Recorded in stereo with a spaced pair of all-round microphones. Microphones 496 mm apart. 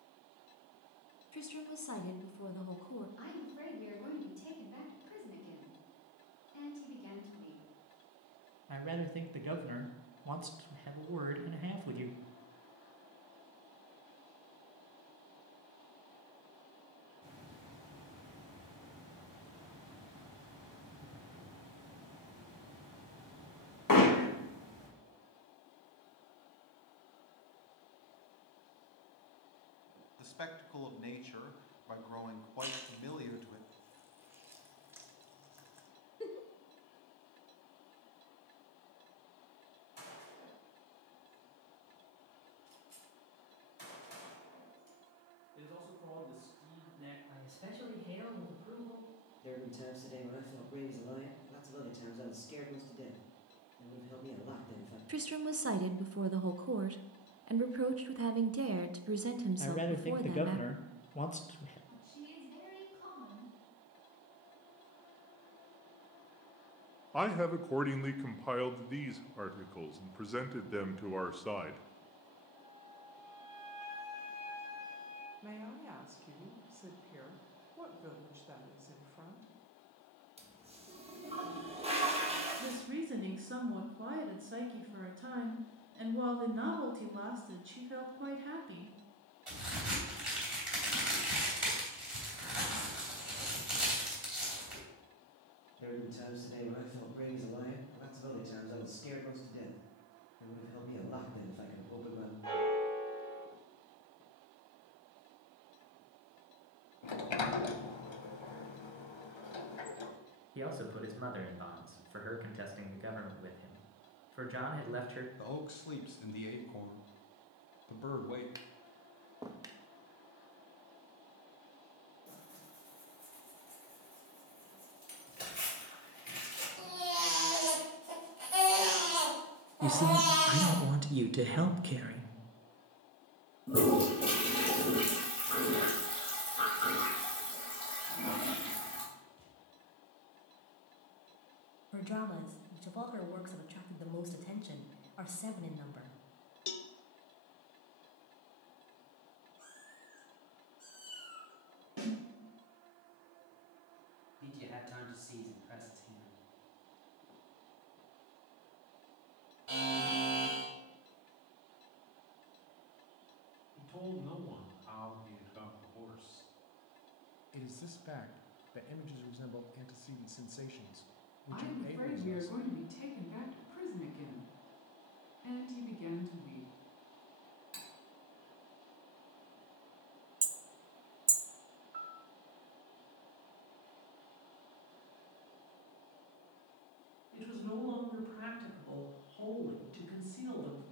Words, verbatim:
Tristram was cited before the whole court. I am afraid we are going to be taken back to prison again. And he began to weep. I rather think the governor wants to have a word and a half with you. The spectacle of nature, by growing quite familiar to it, it is also called the steed neck. I especially hail with approval. There have been times today when I felt brave as a lion. Lots of other times I was scared most to death. It would have helped me a lot then if I... Tristram was cited before the whole court and reproached with having dared to present himself before them. I rather think the governor wants to... She is very common. I have accordingly compiled these articles and presented them to our side. May I ask you, said Pierre, what village that is in front? This reasoning somewhat quieted Psyche for a time, and while the novelty lasted, she felt quite happy. There have been times today when I felt brave as a lion. Lots of other times I was scared most to death. It would have helped me a lot then if I could have opened my... He also put his mother in bonds for her contesting the government with him. For John had left her... The oak sleeps in the acorn. The bird wakes. You see, I don't want you to help Carrie. Her dramas, which of all her works have attracted the most attention, are seven in number. Did you have time to seize and press his hand? He told no one how he had got the horse. It is this fact that images resemble antecedent sensations. I am afraid we are going to be taken back to prison again. And he began to weep. It was no longer practicable wholly to conceal them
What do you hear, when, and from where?
1.3 s a woman speaking: 35° left (ahead or behind), 0.9 m
3.2 s a woman speaking: 55° left (ahead or behind), 3 m
8.7 s a man speaking: 45° right (ahead or behind), 1.0 m
17.2 s a hiss: 10° right (ahead or behind), 4 m
23.9 s hammering: 40° left (ahead or behind), 0.9 m
30.2 s a man speaking: 55° left (ahead or behind), 0.8 m
32.6 s a splash: 5° right (ahead or behind), 0.8 m
36.2 s a giggle: 10° left (ahead or behind), 0.8 m
40.0 s a gunshot: 55° right (ahead or behind), 4 m
45.5 s a man speaking: 20° right (ahead or behind), 2.0 m
47.3 s a man speaking: 10° right (ahead or behind), 4 m
49.4 s a man speaking: 15° left (ahead or behind), 2.5 m
55.1 s a woman speaking: 30° right (ahead or behind), 0.6 m
59.6 s a man speaking: 15° left (ahead or behind), 0.8 m
61.9 s a woman speaking: 75° left (ahead or behind), 4.5 m
67.1 s a man speaking: centre (ahead or behind), 0.6 m
72.6 s a flute: 50° left (ahead or behind), 2 m
75.4 s a woman speaking: 5° right (ahead or behind), 1.5 m
80.4 s a toilet flushing: 10° right (ahead or behind), 1.2 m
82.6 s a woman speaking: 25° right (ahead or behind), 0.9 m
89.5 s a crack: 80° right, 3 m
95.8 s a man speaking: 75° left (ahead or behind), 1.3 m
102.4 s a piano: 50° right (ahead or behind), 1.9 m
107.0 s a sliding door: 65° left (ahead or behind), 0.7 m
110.5 s a man speaking: 25° right (ahead or behind), 1.4 m
115.4 s a man speaking: 70° left (ahead or behind), 0.8 m
118.5 s tapping: 10° right (ahead or behind), 0.6 m
122.3 s tearing paper: 15° left (ahead or behind), 3.5 m
126.8 s a baby crying: 75° right (ahead or behind), 2.5 m
129.8 s a man speaking: 25° right (ahead or behind), 0.7 m
133.7 s a toilet flushing: 10° left (ahead or behind), 2.5 m
138.0 s a drawer: 10° left (ahead or behind), 2.5 m
141.9 s a woman speaking: 75° left (ahead or behind), 1.1 m
146.7 s a cowbell: 85° left, 0.6 m
149.6 s a cat meowing: 10° left (ahead or behind), 4 m
152.0 s a snare drum: 65° right (ahead or behind), 3.5 m
154.4 s a man speaking: 70° right (ahead or behind), 3 m
159.7 s a buzzer: 70° right (ahead or behind), 4 m
163.8 s a man speaking: centre (ahead or behind), 4 m
167.5 s a man speaking: 65° left (ahead or behind), 0.6 m
171.5 s a woman speaking: 40° left (ahead or behind), 1.1 m
177.7 s cutlery clinking: 35° right (ahead or behind), 3 m
180.4 s hammering: 45° right (ahead or behind), 0.5 m
181.9 s a piano: 60° right (ahead or behind), 0.5 m
187.3 s a woman speaking: 55° left (ahead or behind), 3.5 m